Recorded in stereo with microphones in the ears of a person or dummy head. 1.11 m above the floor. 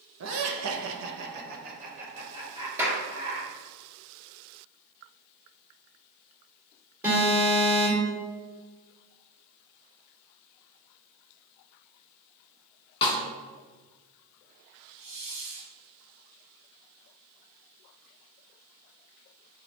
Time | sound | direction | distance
0.2 | laughter | 45° right (ahead or behind) | 1.0 m
2.8 | a clap | 15° right (ahead or behind) | 1.6 m
7.0 | an alarm | 15° right (ahead or behind) | 3 m
13.0 | a snare drum | 30° left (ahead or behind) | 1.3 m
15.0 | a hiss | 65° right (ahead or behind) | 2.5 m